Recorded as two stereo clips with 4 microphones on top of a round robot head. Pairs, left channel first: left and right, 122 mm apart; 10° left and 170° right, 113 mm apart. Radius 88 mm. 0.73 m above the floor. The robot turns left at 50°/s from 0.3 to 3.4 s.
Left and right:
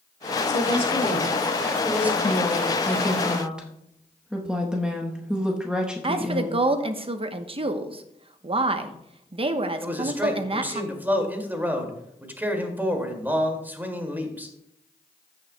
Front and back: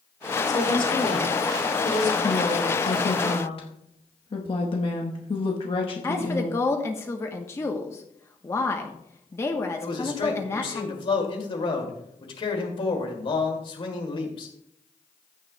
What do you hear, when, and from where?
0.5 s a woman speaking: 70° left, 2.5 m; by 2.1 s 15° right, 2.5 m
2.2 s a woman speaking: 50° left, 1.0 m; by 6.6 s 10° right, 1.0 m
6.0 s a woman speaking: 55° right, 0.9 m
9.8 s a man speaking: 20° right, 1.7 m